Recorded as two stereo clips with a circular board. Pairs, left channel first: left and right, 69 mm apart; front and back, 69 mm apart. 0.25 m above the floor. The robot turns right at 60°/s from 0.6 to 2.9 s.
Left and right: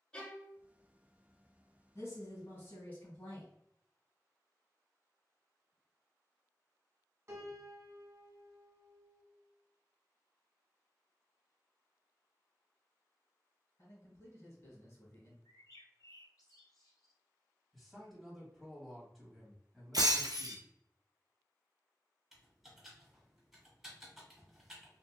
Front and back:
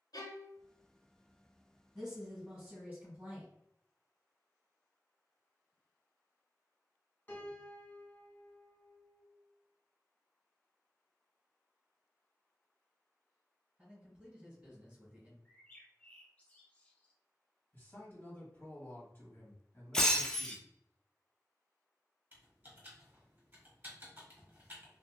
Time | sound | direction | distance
0.1 | a violin | 15° left | 0.7 m
1.9 | a woman speaking | 75° left | 1.7 m
7.3 | a piano | 55° right | 1.1 m
13.8 | a man speaking | 110° left | 1.9 m
15.4 | a bird | 70° left | 0.8 m
17.7 | a man speaking | 5° left | 1.8 m
19.9 | breaking glass | 80° right | 0.6 m
22.3 | typing on a keyboard | 170° right | 1.5 m